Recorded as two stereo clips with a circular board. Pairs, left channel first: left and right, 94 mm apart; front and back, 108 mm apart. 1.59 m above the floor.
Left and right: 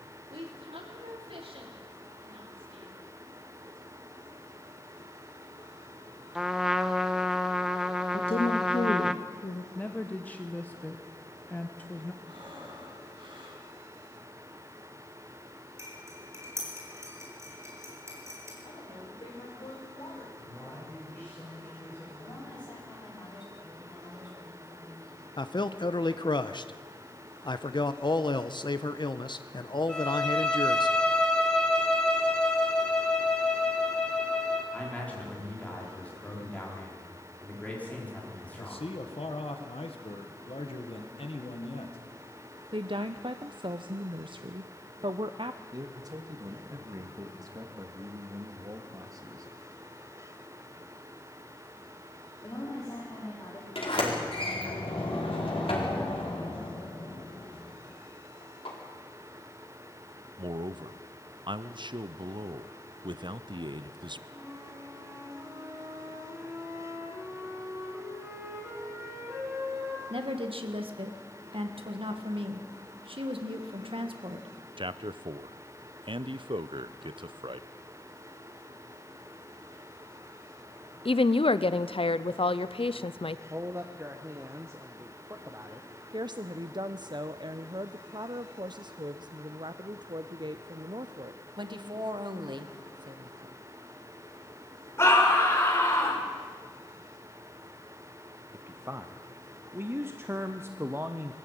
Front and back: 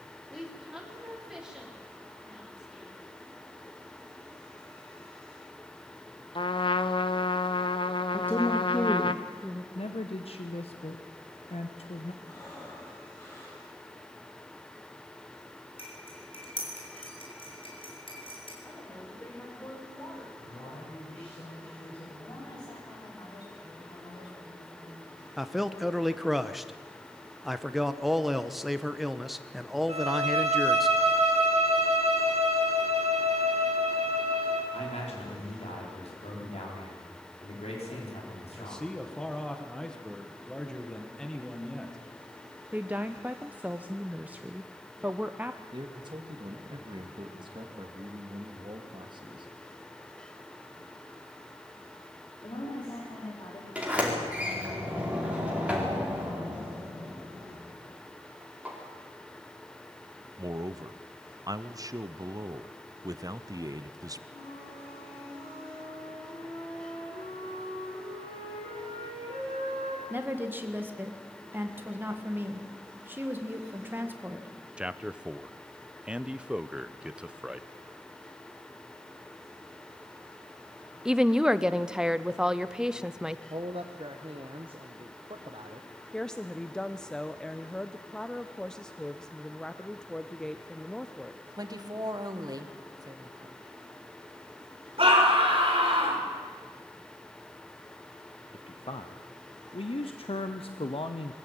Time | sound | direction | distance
0.3 | a woman speaking | 95° right | 4 m
6.3 | a trumpet | 5° right | 0.7 m
8.1 | a woman speaking | 75° left | 1.0 m
9.8 | a woman speaking | 15° left | 0.9 m
12.2 | breathing | 65° right | 5 m
15.8 | cutlery clinking | 30° right | 4.5 m
18.6 | a woman speaking | 70° left | 5.5 m
20.4 | a man speaking | 25° left | 6 m
22.2 | a woman speaking | 50° left | 9 m
25.4 | a man speaking | 90° left | 0.7 m
29.9 | a violin | 170° left | 4 m
34.7 | a man speaking | 15° left | 4.5 m
38.6 | a man speaking | 85° left | 1.5 m
42.7 | a woman speaking | 105° right | 0.6 m
45.7 | a man speaking | 140° right | 1.7 m
52.4 | a woman speaking | 40° left | 3.5 m
53.8 | a sliding door | 100° left | 4.5 m
60.4 | a man speaking | 125° right | 0.6 m
64.3 | a flute | 10° right | 5.5 m
70.1 | a woman speaking | 110° right | 1.6 m
74.8 | a man speaking | 100° right | 0.6 m
81.0 | a woman speaking | 95° left | 0.6 m
83.5 | a man speaking | 150° right | 1.0 m
86.1 | a woman speaking | 80° right | 0.5 m
91.6 | a woman speaking | 125° right | 1.4 m
95.0 | a scream | 150° left | 4.5 m
98.5 | a man speaking | 25° right | 0.8 m